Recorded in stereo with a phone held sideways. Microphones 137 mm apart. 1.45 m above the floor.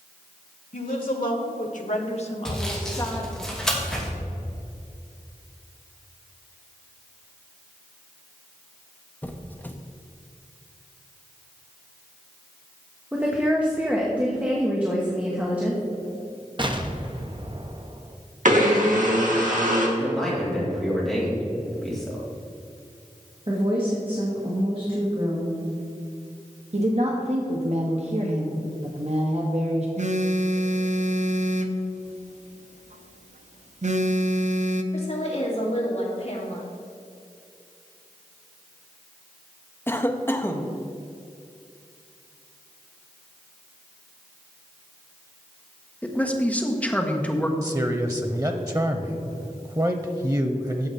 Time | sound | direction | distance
0.7 | a woman speaking | 75° left (ahead or behind) | 1.4 m
2.5 | sawing | 5° left (ahead or behind) | 2.5 m
9.2 | a squeak | 10° left (ahead or behind) | 0.7 m
13.1 | a woman speaking | 10° right (ahead or behind) | 1.1 m
16.6 | an explosion | 35° right (ahead or behind) | 0.7 m
18.4 | a blender | 70° right (ahead or behind) | 1.6 m
20.0 | a man speaking | centre (ahead or behind) | 3.5 m
23.5 | a woman speaking | 40° right (ahead or behind) | 1.7 m
26.7 | a woman speaking | 50° right (ahead or behind) | 0.9 m
30.0 | a phone buzzing | 60° right (ahead or behind) | 0.5 m
34.9 | a woman speaking | 50° left (ahead or behind) | 2.5 m
39.9 | a cough | 15° left (ahead or behind) | 0.7 m
46.0 | a man speaking | 10° left (ahead or behind) | 1.1 m
47.6 | a man speaking | 25° right (ahead or behind) | 0.6 m